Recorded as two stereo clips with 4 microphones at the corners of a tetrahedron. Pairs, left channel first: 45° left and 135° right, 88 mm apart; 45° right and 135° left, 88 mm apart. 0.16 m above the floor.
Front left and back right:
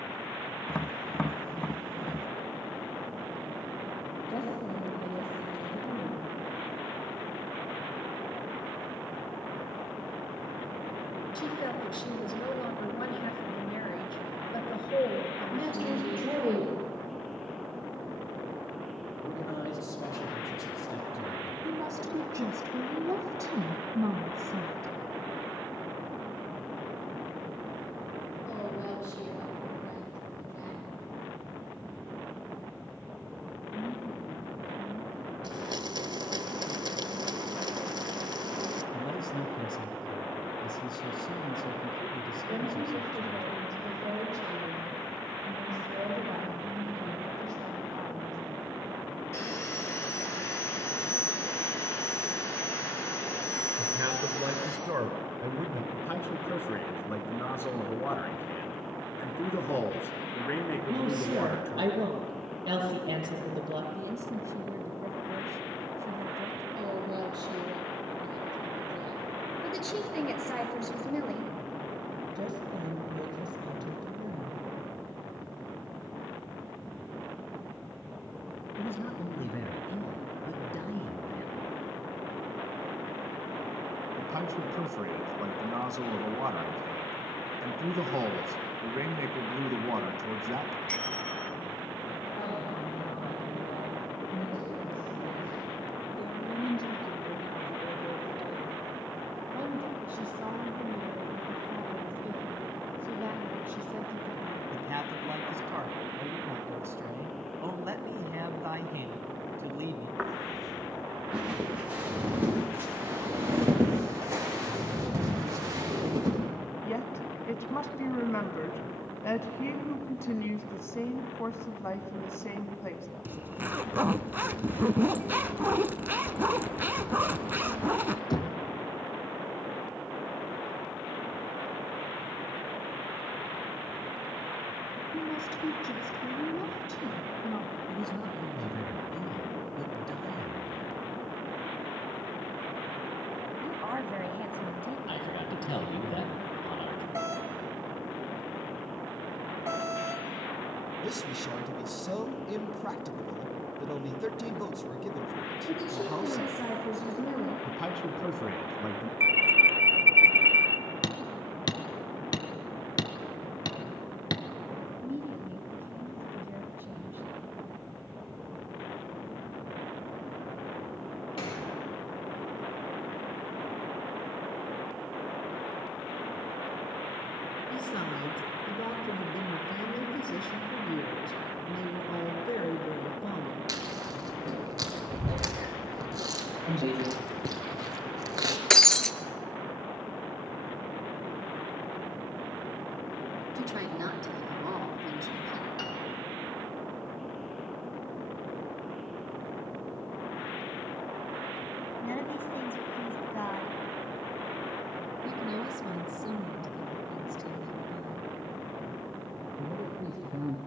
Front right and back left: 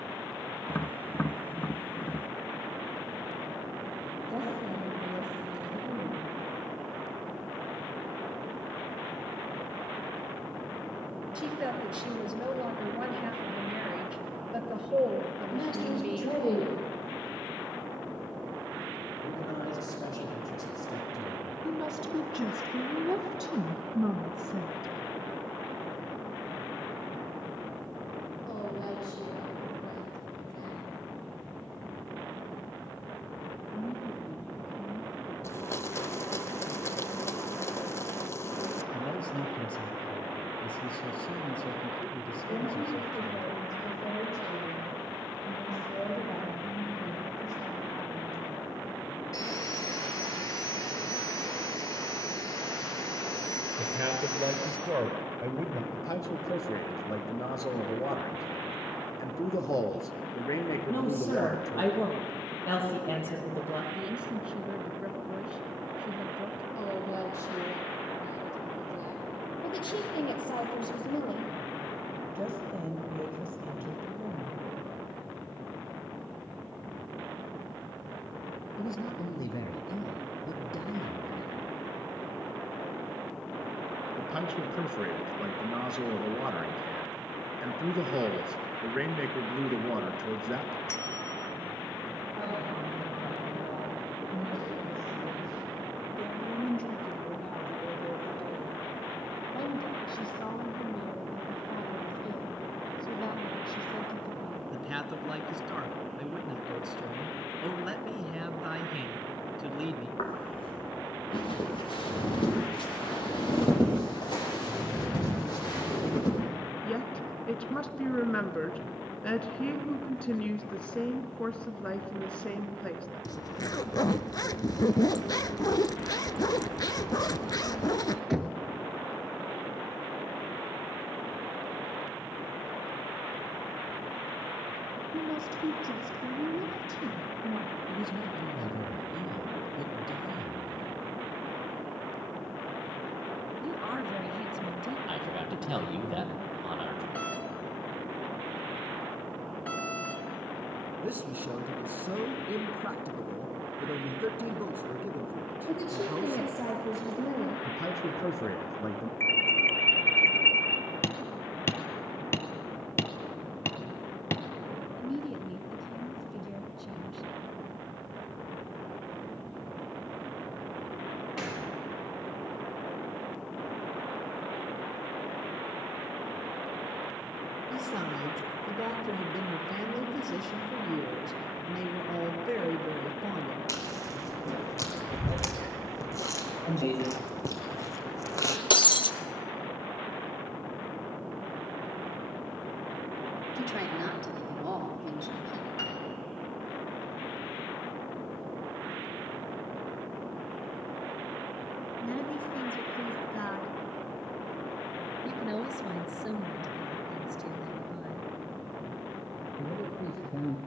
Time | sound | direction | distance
0.7 | tapping | 20° right | 0.6 m
4.3 | a woman speaking | 55° left | 7 m
11.3 | a woman speaking | 60° left | 3 m
15.5 | a man speaking | 65° right | 6 m
19.2 | a man speaking | 5° right | 7 m
21.6 | a woman speaking | 150° right | 1.5 m
28.5 | a woman speaking | 10° right | 7.5 m
33.7 | a woman speaking | 25° right | 1.6 m
35.4 | a blender | 105° right | 0.7 m
38.9 | a man speaking | 30° left | 3 m
42.4 | a woman speaking | 85° right | 9 m
49.3 | sawing | 10° right | 3 m
53.8 | a man speaking | 165° right | 2 m
55.9 | a man speaking | 10° right | 2.5 m
60.9 | a woman speaking | 105° right | 5 m
63.9 | a woman speaking | 155° right | 1.7 m
66.8 | a woman speaking | 100° right | 6 m
69.6 | a woman speaking | 40° right | 4 m
72.3 | a woman speaking | 145° right | 3 m
78.8 | a man speaking | 15° right | 2.5 m
84.2 | a man speaking | 150° right | 1.6 m
90.9 | a bell | 25° right | 0.7 m
92.3 | a woman speaking | 30° left | 9 m
96.2 | a woman speaking | 30° left | 3 m
99.5 | a woman speaking | 65° right | 4 m
104.7 | a man speaking | 155° right | 1.2 m
110.2 | footsteps | 45° right | 5.5 m
116.8 | a woman speaking | 20° left | 1.5 m
123.2 | a zipper | 70° right | 0.6 m
128.3 | knocking | 50° left | 1.5 m
135.1 | a woman speaking | 105° left | 2 m
137.9 | a man speaking | 35° right | 3 m
143.6 | a woman speaking | 160° right | 1.1 m
145.1 | a man speaking | 55° left | 3.5 m
147.1 | a doorbell | 105° right | 2.0 m
151.0 | a man speaking | 130° left | 1.1 m
155.7 | a woman speaking | straight ahead | 3 m
157.7 | a man speaking | 35° right | 1.5 m
159.2 | an alarm | 90° right | 1.0 m
161.0 | hammering | 10° left | 1.0 m
165.0 | a woman speaking | 135° right | 1.4 m
171.4 | a gunshot | 50° left | 8.5 m
177.7 | a woman speaking | 50° left | 3 m
183.7 | chewing | 95° right | 2.5 m
188.7 | breaking glass | 35° right | 0.9 m
193.6 | a woman speaking | 160° right | 2 m
195.8 | a piano | 10° left | 2.5 m
202.0 | a woman speaking | 10° left | 1.2 m
205.2 | a woman speaking | 145° right | 1.6 m
209.6 | a man speaking | 90° right | 2.5 m